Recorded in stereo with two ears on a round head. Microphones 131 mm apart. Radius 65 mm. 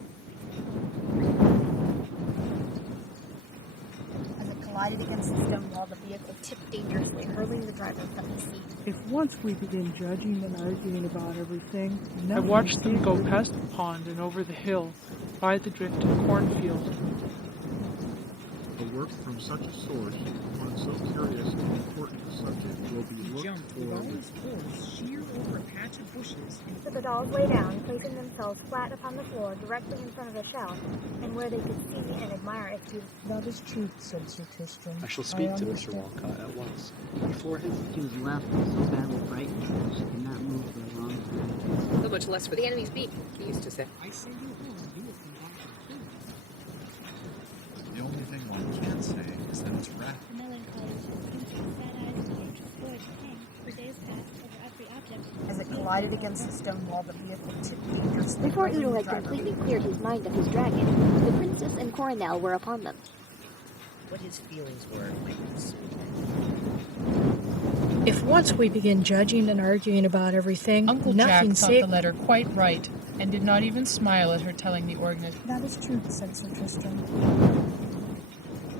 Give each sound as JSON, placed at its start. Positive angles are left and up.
{"t": 4.4, "sound": "a woman speaking", "side_deg": -25}
{"t": 8.9, "sound": "a woman speaking", "side_deg": 15}
{"t": 12.3, "sound": "a woman speaking", "side_deg": 5}
{"t": 18.8, "sound": "a man speaking", "side_deg": -30}
{"t": 23.2, "sound": "a woman speaking", "side_deg": 55}
{"t": 26.9, "sound": "a woman speaking", "side_deg": 15}
{"t": 33.2, "sound": "a woman speaking", "side_deg": 25}
{"t": 35.0, "sound": "a man speaking", "side_deg": 5}
{"t": 37.9, "sound": "a man speaking", "side_deg": 5}
{"t": 42.0, "sound": "a woman speaking", "side_deg": 65}
{"t": 44.0, "sound": "a man speaking", "side_deg": -45}
{"t": 47.9, "sound": "a man speaking", "side_deg": 80}
{"t": 50.3, "sound": "a woman speaking", "side_deg": -35}
{"t": 55.5, "sound": "a woman speaking", "side_deg": 20}
{"t": 58.4, "sound": "a woman speaking", "side_deg": -10}
{"t": 64.1, "sound": "a man speaking", "side_deg": 65}
{"t": 68.1, "sound": "a woman speaking", "side_deg": -65}
{"t": 70.9, "sound": "a woman speaking", "side_deg": -55}
{"t": 75.4, "sound": "a woman speaking", "side_deg": 20}